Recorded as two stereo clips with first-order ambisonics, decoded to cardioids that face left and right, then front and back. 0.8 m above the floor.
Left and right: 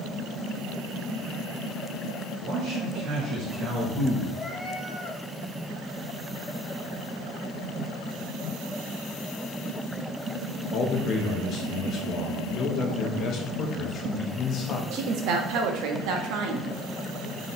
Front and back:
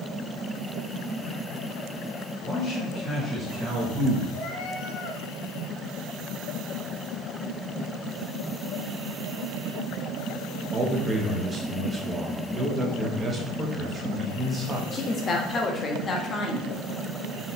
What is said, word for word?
Why should Cassius Calhoun? All the great artists in this wall built up their best portraits from the inside. She can spout poetry without trying.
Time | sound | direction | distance
2.4 | a man speaking | 75° right | 1.9 m
4.3 | a cat meowing | 10° left | 1.0 m
10.7 | a man speaking | 120° left | 0.8 m
14.9 | a woman speaking | 65° right | 0.8 m